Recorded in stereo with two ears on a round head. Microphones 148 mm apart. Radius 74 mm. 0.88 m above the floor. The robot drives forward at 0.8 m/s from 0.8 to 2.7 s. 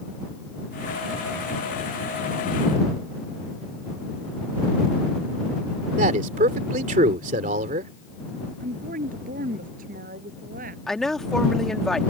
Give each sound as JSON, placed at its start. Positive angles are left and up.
{"t": 6.0, "sound": "a man speaking", "side_deg": -50}
{"t": 8.6, "sound": "a woman speaking", "side_deg": -55}
{"t": 10.9, "sound": "a woman speaking", "side_deg": 0}